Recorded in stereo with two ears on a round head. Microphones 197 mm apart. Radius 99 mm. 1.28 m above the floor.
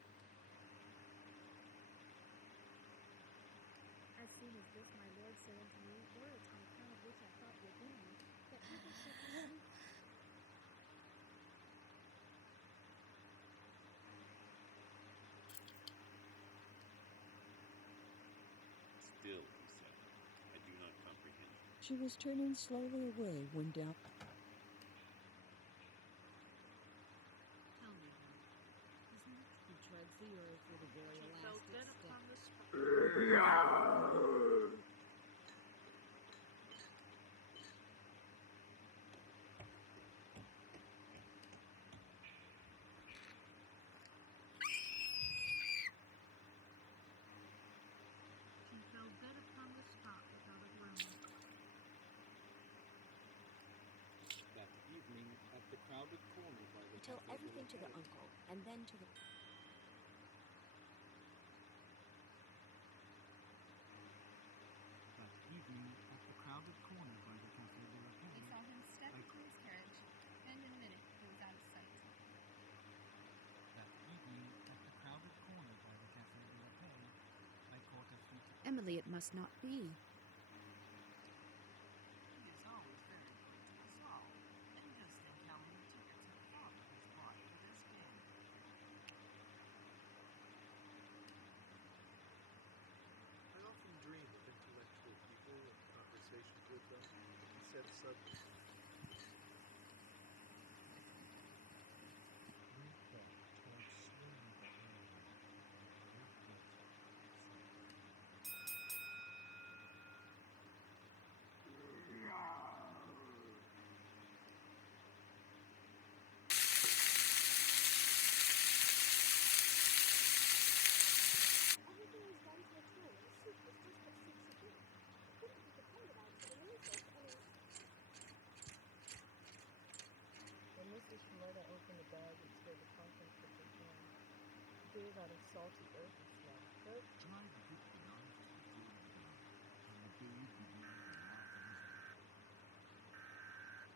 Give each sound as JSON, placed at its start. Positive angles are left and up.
{"t": 4.2, "sound": "a woman speaking", "side_deg": 10}
{"t": 8.6, "sound": "breathing", "side_deg": -55}
{"t": 15.5, "sound": "keys jangling", "side_deg": 70}
{"t": 19.0, "sound": "a man speaking", "side_deg": -40}
{"t": 21.8, "sound": "a woman speaking", "side_deg": 25}
{"t": 24.0, "sound": "a door slam", "side_deg": 0}
{"t": 27.8, "sound": "a woman speaking", "side_deg": -65}
{"t": 29.7, "sound": "a woman speaking", "side_deg": -30}
{"t": 31.1, "sound": "a woman speaking", "side_deg": -65}
{"t": 32.7, "sound": "a scream", "side_deg": 75}
{"t": 39.1, "sound": "running footsteps", "side_deg": 0}
{"t": 42.3, "sound": "footsteps", "side_deg": -20}
{"t": 44.6, "sound": "a scream", "side_deg": 45}
{"t": 48.7, "sound": "a woman speaking", "side_deg": -70}
{"t": 51.0, "sound": "a splash", "side_deg": -25}
{"t": 54.5, "sound": "a man speaking", "side_deg": -40}
{"t": 56.9, "sound": "a woman speaking", "side_deg": 0}
{"t": 59.1, "sound": "a chime", "side_deg": -55}
{"t": 65.2, "sound": "a man speaking", "side_deg": -80}
{"t": 68.3, "sound": "a woman speaking", "side_deg": -45}
{"t": 73.8, "sound": "a man speaking", "side_deg": -75}
{"t": 78.6, "sound": "a woman speaking", "side_deg": -40}
{"t": 82.4, "sound": "a woman speaking", "side_deg": -70}
{"t": 89.1, "sound": "a finger snap", "side_deg": -45}
{"t": 93.5, "sound": "a man speaking", "side_deg": -60}
{"t": 98.3, "sound": "cutlery clinking", "side_deg": -40}
{"t": 102.7, "sound": "a man speaking", "side_deg": -60}
{"t": 108.4, "sound": "a bell", "side_deg": 0}
{"t": 111.7, "sound": "a scream", "side_deg": 15}
{"t": 116.5, "sound": "frying", "side_deg": 45}
{"t": 121.9, "sound": "a woman speaking", "side_deg": -15}
{"t": 126.4, "sound": "a squeak", "side_deg": -45}
{"t": 130.8, "sound": "a woman speaking", "side_deg": -20}
{"t": 137.1, "sound": "a man speaking", "side_deg": -75}
{"t": 140.8, "sound": "an alarm", "side_deg": -70}